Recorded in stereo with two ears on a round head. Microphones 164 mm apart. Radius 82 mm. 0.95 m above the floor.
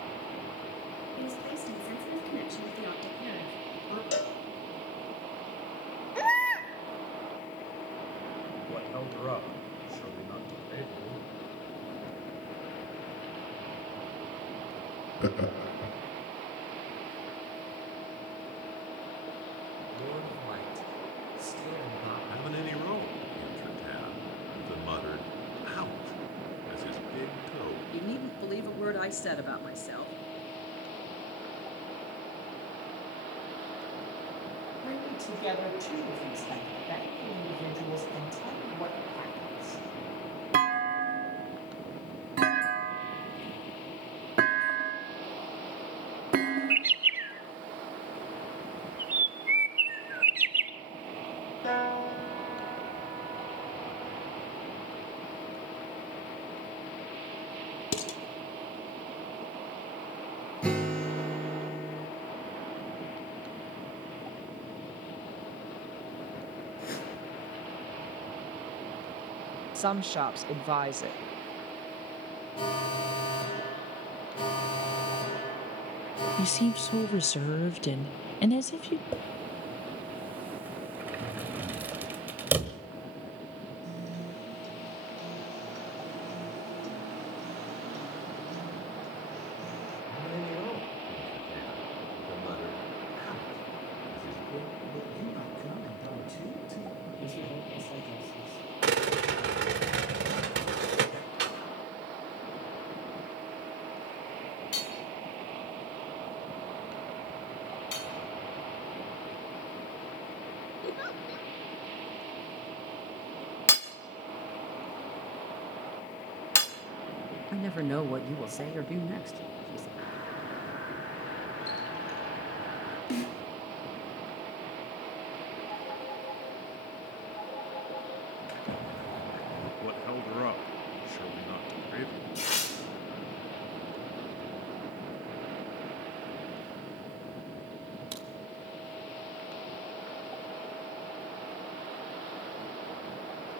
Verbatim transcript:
It is placed in sensitive connection with the optic nerve. What held her up? Surely not the table. Lord of Light, still not having any room, answered Tam, with a muttered, ouch, as his big toe. You needn't believe a word I said about myself. Bring together two of these hypothetical individuals and tell me what happens. Some shops advise it. You seem so reserved and, and as if you... I never know what you will say or do next, she said. What held her up? Surely not the craving.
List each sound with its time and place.
1.2 s a woman speaking: 70° left (ahead or behind), 5.5 m; by 4.0 s 40° left (ahead or behind), 4.5 m
4.1 s a cowbell: 70° left (ahead or behind), 1.5 m
6.2 s a baby crying: 10° left (ahead or behind), 2.0 m
8.7 s a man speaking: 20° left (ahead or behind), 4 m
15.2 s laughter: 70° left (ahead or behind), 1.3 m
19.9 s a man speaking: 55° right (ahead or behind), 3 m
22.3 s a man speaking: 80° left, 1.9 m
27.9 s a woman speaking: 75° left (ahead or behind), 1.4 m
34.8 s a man speaking: 20° left (ahead or behind), 8 m
40.5 s a clunk: 50° right (ahead or behind), 0.7 m
46.7 s a bird: 10° right (ahead or behind), 1.0 m
51.6 s a piano: 40° left (ahead or behind), 6.5 m
57.9 s dishes clattering: 75° left (ahead or behind), 1.2 m
60.6 s a guitar: 5° left (ahead or behind), 3 m
66.8 s a whoosh: 55° left (ahead or behind), 5 m
69.8 s a woman speaking: 25° right (ahead or behind), 0.6 m
72.6 s an alarm: 30° left (ahead or behind), 3.5 m
76.4 s a woman speaking: 35° left (ahead or behind), 0.6 m
79.1 s a drawer: 10° right (ahead or behind), 1.6 m
83.8 s a guitar: 40° right (ahead or behind), 4 m
90.1 s a man speaking: 20° left (ahead or behind), 3 m
94.9 s a man speaking: 55° left (ahead or behind), 6.5 m
97.2 s a man speaking: 30° left (ahead or behind), 2 m
98.8 s a rattle: 65° right (ahead or behind), 2.5 m
104.7 s hammering: 65° left (ahead or behind), 5 m
110.8 s a giggle: 65° left (ahead or behind), 0.9 m
113.7 s hammering: 15° left (ahead or behind), 1.2 m
117.5 s a man speaking: centre (ahead or behind), 1.2 m
120.0 s a doorbell: 80° left, 9 m
123.1 s a snare drum: 55° left (ahead or behind), 3 m
125.7 s a phone ringing: 25° left (ahead or behind), 7.5 m
128.5 s a sliding door: 50° left (ahead or behind), 2.5 m
129.8 s a man speaking: 65° left (ahead or behind), 0.6 m
132.3 s tearing paper: 40° left (ahead or behind), 4.5 m
138.1 s a crack: 30° right (ahead or behind), 2 m